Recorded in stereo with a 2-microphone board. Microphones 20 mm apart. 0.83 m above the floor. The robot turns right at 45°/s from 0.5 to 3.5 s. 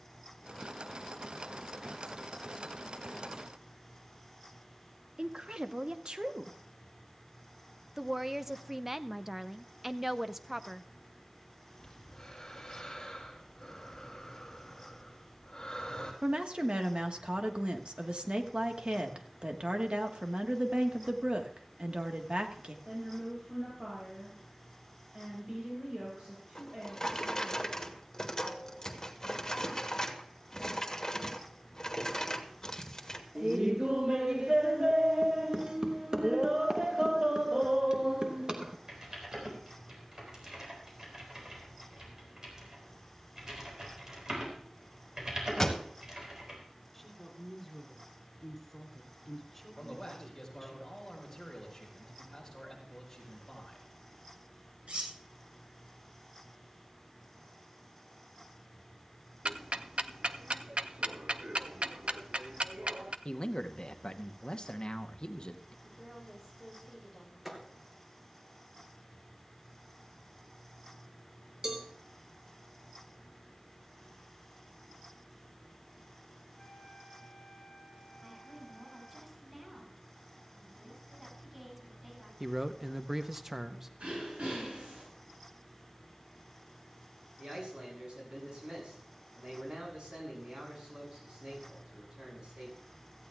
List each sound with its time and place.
5.2 s a woman speaking: 50° right (ahead or behind), 0.9 m
8.0 s a woman speaking: 15° right (ahead or behind), 0.5 m
11.8 s breathing: 35° left (ahead or behind), 3 m
16.2 s a woman speaking: 60° right (ahead or behind), 1.3 m
22.9 s a woman speaking: 45° right (ahead or behind), 5 m
26.6 s a drawer: 25° left (ahead or behind), 1.3 m
33.4 s laughter: 45° right (ahead or behind), 0.9 m
38.9 s typing on a keyboard: 30° right (ahead or behind), 4 m
45.6 s a pop: 20° left (ahead or behind), 1.4 m
46.9 s a woman speaking: 5° left (ahead or behind), 3 m
49.8 s a man speaking: 20° left (ahead or behind), 4.5 m
54.9 s cutlery clinking: 85° right, 2 m
59.5 s ticking: 70° right (ahead or behind), 0.6 m
63.2 s a man speaking: 45° left (ahead or behind), 0.9 m
65.8 s a woman speaking: 20° right (ahead or behind), 4.5 m
67.5 s a thud: 10° right (ahead or behind), 1.9 m
71.6 s a cowbell: 25° right (ahead or behind), 2 m
76.6 s a flute: 20° left (ahead or behind), 6.5 m
78.2 s a woman speaking: 15° right (ahead or behind), 6 m
82.4 s a man speaking: 20° right (ahead or behind), 0.7 m
84.0 s throat clearing: 75° right (ahead or behind), 8 m
87.4 s a man speaking: 50° right (ahead or behind), 8 m